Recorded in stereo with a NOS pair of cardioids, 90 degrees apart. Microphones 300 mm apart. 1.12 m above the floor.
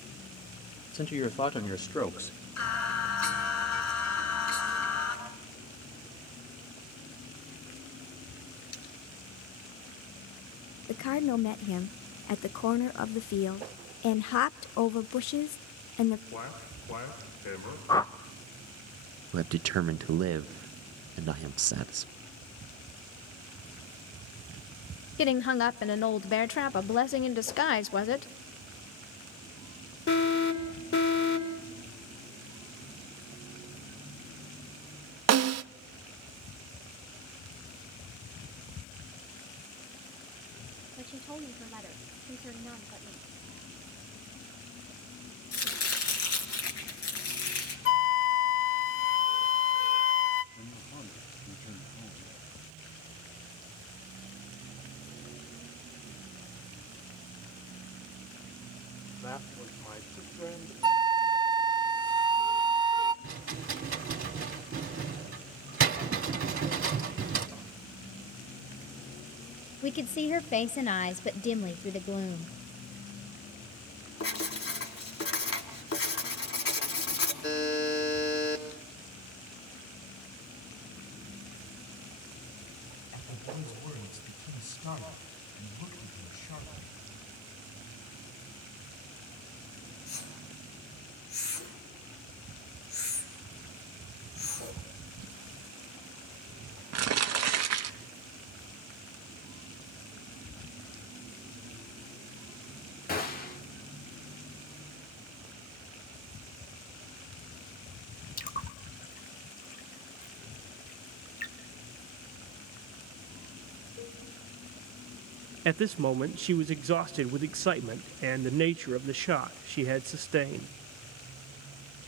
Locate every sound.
0.9 s a man speaking: 30° left, 1.1 m; by 2.4 s 5° left, 1.7 m
2.6 s singing: 60° left, 7.5 m
8.7 s breaking glass: 60° left, 6 m
10.9 s a woman speaking: 65° left, 0.5 m
16.3 s a man speaking: 65° left, 4.5 m
17.9 s a whoosh: 15° left, 0.7 m
19.3 s a man speaking: 55° right, 0.8 m
25.2 s a woman speaking: 45° left, 0.6 m
30.1 s an alarm: 50° left, 5 m
35.3 s a snare drum: 60° right, 0.8 m
41.0 s a woman speaking: 5° right, 1.9 m
45.5 s chopping: 55° left, 3.5 m
47.9 s a flute: 45° left, 0.7 m
50.5 s a man speaking: 25° left, 2.5 m
59.2 s a man speaking: 10° left, 2 m
60.8 s a flute: 15° right, 0.7 m
63.2 s a rattle: 45° right, 2.5 m
69.8 s a woman speaking: 25° left, 0.6 m
74.2 s writing: 50° left, 4.5 m
77.4 s a buzzer: 40° left, 4 m
83.1 s a man speaking: 55° left, 6 m
90.1 s a whoosh: 65° left, 4.5 m
95.2 s crumpling: 60° right, 1.3 m
103.1 s a gunshot: 30° left, 1.6 m
108.4 s a splash: 30° left, 1.3 m
114.0 s a cowbell: 65° left, 5.5 m
115.7 s a man speaking: 45° right, 0.6 m